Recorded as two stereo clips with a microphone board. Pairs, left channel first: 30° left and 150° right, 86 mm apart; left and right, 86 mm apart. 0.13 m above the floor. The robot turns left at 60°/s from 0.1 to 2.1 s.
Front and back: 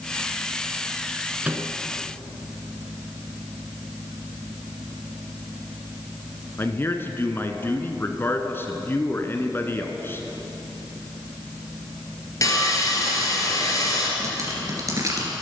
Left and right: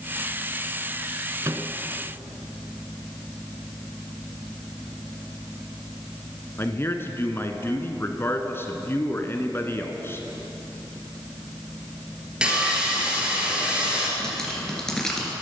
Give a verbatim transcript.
I'm here to do my duty regardless of you or anybody else.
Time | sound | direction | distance
1.4 | a microwave | 90° right | 1.1 m
6.6 | a man speaking | 60° left | 1.2 m
12.4 | sawing | 15° right | 2.5 m
14.2 | dripping | 170° left | 2.5 m